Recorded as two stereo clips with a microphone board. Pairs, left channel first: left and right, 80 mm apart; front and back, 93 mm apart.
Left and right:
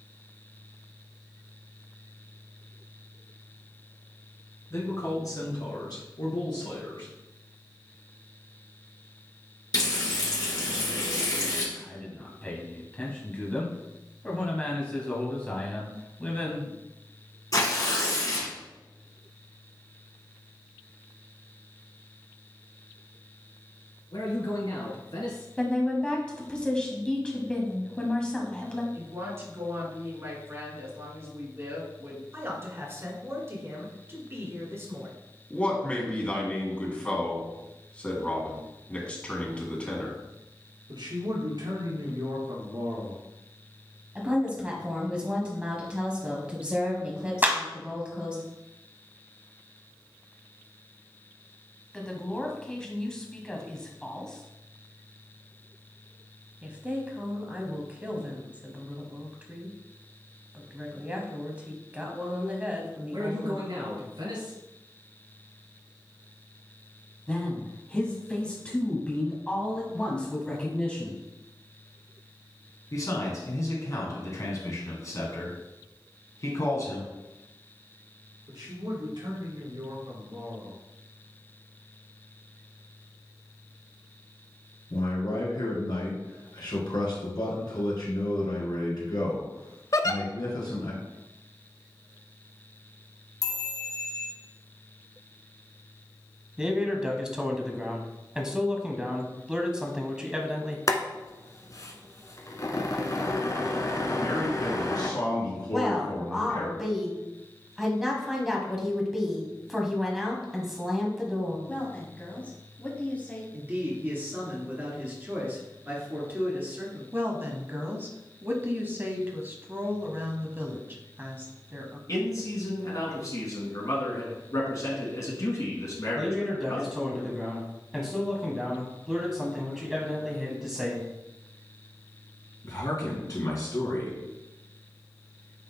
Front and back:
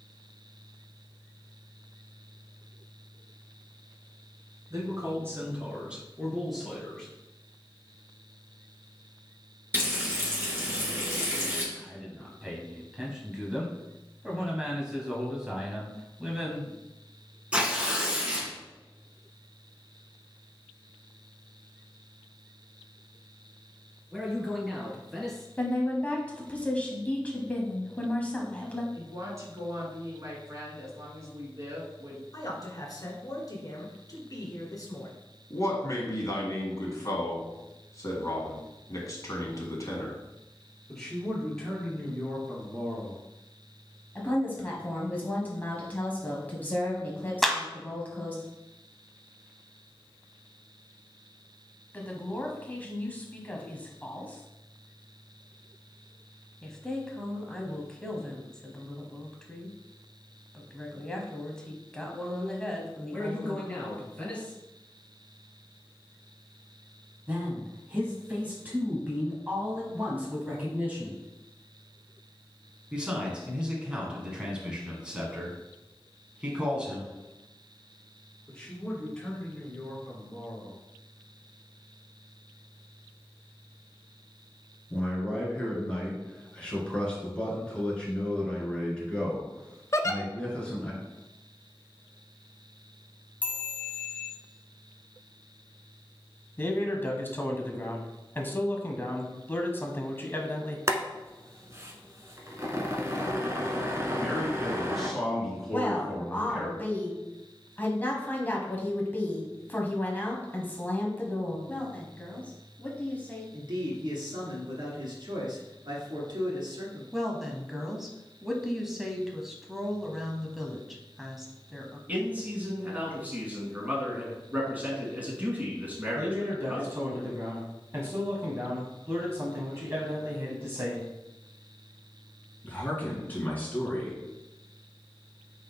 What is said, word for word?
They were called centaurs or bull slayers. I did not pay any attention to them, for when a man is as old as I am, women... Where are you going now? Venice? Then they went back to the position each had been in when Marcella had left. You want to go on being my friend as long as we live with... I ought to have sent word to him to be here this morning. What may be thy name, good fellow? Said Robin, next turning to the tenor. But she would return to New York on the morrow. Upon this platform was one to mount a telescope to observe an eclipse off the Gold Coast. That the glorification you speak of is false? If they come, I will kill them, said the little oak tree. But directly afterwards, he got one on the head. From the Where are you going now? To Venice? Then, his face too beamed all at once with recognition. Besides, in his account of the transmission of the scepter, he calls him. But she would return to New York on the morrow. When I arrive here at night, I shall press the button to let you know that I am ready to go. Magnificent. I... The aviator dug his toe into the ground, and still looking down, blurted something which he evidently... Well, I'll be... I did not find out what he would be, for he went out and slammed the door. Well then, girls. What do you say? Indeed, he is summoned without his choice by fortuitous circumstances. Well then, girls, what do you say to a stroll around the village, as there are... In season and out of season, her mother had represented as a duty this marriage. The aviator dug his toe into the ground, and still looking down, blurted something which he evidently hated to say. Hearken to my story.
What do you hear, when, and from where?
4.7 s a man speaking: 135° left, 2.5 m; by 7.1 s 80° left, 3.5 m
9.7 s frying: 115° left, 3 m
11.8 s a man speaking: 115° left, 1.4 m
17.5 s tearing paper: 105° left, 2 m
24.1 s a man speaking: 85° left, 2.5 m
25.6 s a woman speaking: 35° left, 1.1 m
28.9 s a woman speaking: 140° right, 2.5 m
32.3 s a man speaking: 35° right, 1.8 m
35.5 s a man speaking: 25° left, 1.9 m
40.9 s a man speaking: 85° right, 3.5 m
44.1 s a woman speaking: 35° right, 1.2 m
47.4 s a clap: 90° right, 1.2 m
51.9 s a woman speaking: 30° left, 1.1 m
56.6 s a woman speaking: 65° right, 1.1 m
63.1 s a man speaking: 75° right, 3.5 m
67.3 s a man speaking: 145° left, 1.2 m
72.9 s a man speaking: 105° left, 1.8 m
78.5 s a man speaking: 80° right, 3 m
84.9 s a man speaking: 75° left, 2.5 m
89.9 s a giggle: 50° left, 0.6 m
93.4 s a chime: 65° left, 1.5 m
96.6 s a man speaking: 20° right, 1.0 m
100.9 s boiling: 125° left, 0.9 m
104.2 s a man speaking: 90° left, 3 m
105.7 s a woman speaking: 10° right, 1.2 m
111.7 s a woman speaking: 50° left, 1.3 m
113.5 s a man speaking: 150° right, 2.5 m
117.1 s a woman speaking: 100° right, 1.1 m
122.1 s a man speaking: 115° left, 2.5 m
126.2 s a man speaking: 165° right, 1.4 m
132.6 s a man speaking: 65° left, 2.5 m